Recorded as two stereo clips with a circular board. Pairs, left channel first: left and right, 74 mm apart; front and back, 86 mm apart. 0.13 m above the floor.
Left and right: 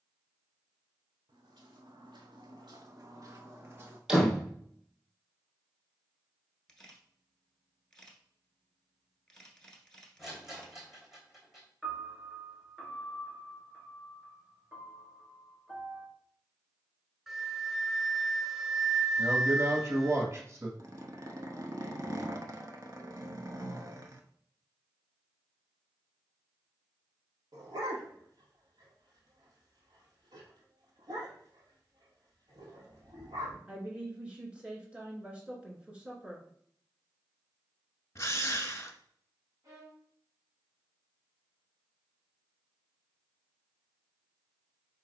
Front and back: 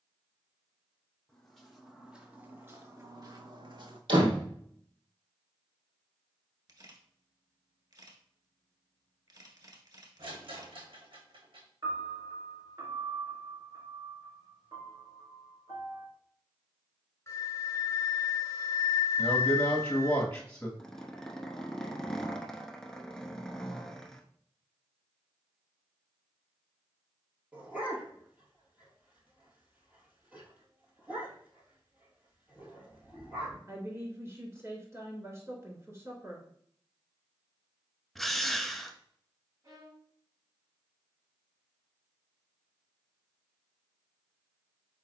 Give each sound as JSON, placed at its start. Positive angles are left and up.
{"t": 1.3, "sound": "footsteps", "azimuth_deg": -85, "distance_m": 1.6}
{"t": 4.1, "sound": "a door slam", "azimuth_deg": -170, "distance_m": 2.0}
{"t": 6.7, "sound": "a camera shutter", "azimuth_deg": 165, "distance_m": 1.1}
{"t": 10.2, "sound": "a rattle", "azimuth_deg": -175, "distance_m": 2.5}
{"t": 11.8, "sound": "a piano", "azimuth_deg": -170, "distance_m": 1.8}
{"t": 17.3, "sound": "a flute", "azimuth_deg": 0, "distance_m": 1.2}
{"t": 19.2, "sound": "a man speaking", "azimuth_deg": -70, "distance_m": 1.7}
{"t": 20.8, "sound": "a zipper", "azimuth_deg": -80, "distance_m": 0.7}
{"t": 27.5, "sound": "a dog barking", "azimuth_deg": -110, "distance_m": 1.5}
{"t": 33.7, "sound": "a woman speaking", "azimuth_deg": -155, "distance_m": 2.0}
{"t": 38.1, "sound": "a drill", "azimuth_deg": 85, "distance_m": 0.8}
{"t": 39.6, "sound": "a violin", "azimuth_deg": -135, "distance_m": 1.7}